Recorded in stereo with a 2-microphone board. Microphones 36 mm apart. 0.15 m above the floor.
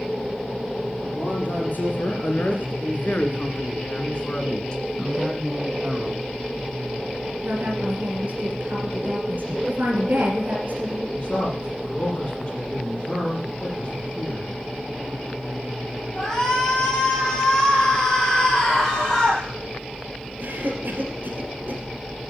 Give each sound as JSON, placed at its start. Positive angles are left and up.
{"t": 1.1, "sound": "a man speaking", "side_deg": 65, "distance_m": 3.5}
{"t": 7.5, "sound": "a woman speaking", "side_deg": -55, "distance_m": 3.5}
{"t": 11.2, "sound": "a man speaking", "side_deg": 35, "distance_m": 4.5}
{"t": 16.1, "sound": "a shout", "side_deg": 20, "distance_m": 7.5}
{"t": 20.4, "sound": "a cough", "side_deg": -55, "distance_m": 2.5}